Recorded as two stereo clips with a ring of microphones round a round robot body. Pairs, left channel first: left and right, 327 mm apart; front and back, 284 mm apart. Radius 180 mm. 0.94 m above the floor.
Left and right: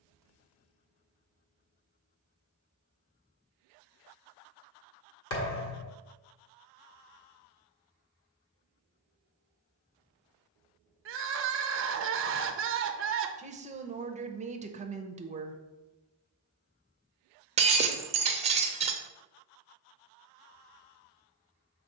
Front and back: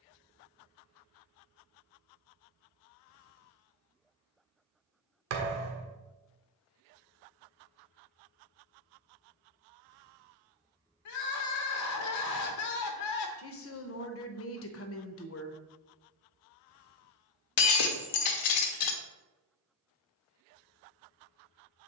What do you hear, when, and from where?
5.3 s a thud: 145° left, 1.6 m
11.1 s crying: 35° right, 0.6 m
13.4 s a woman speaking: 25° right, 0.8 m
17.6 s breaking glass: 20° right, 0.6 m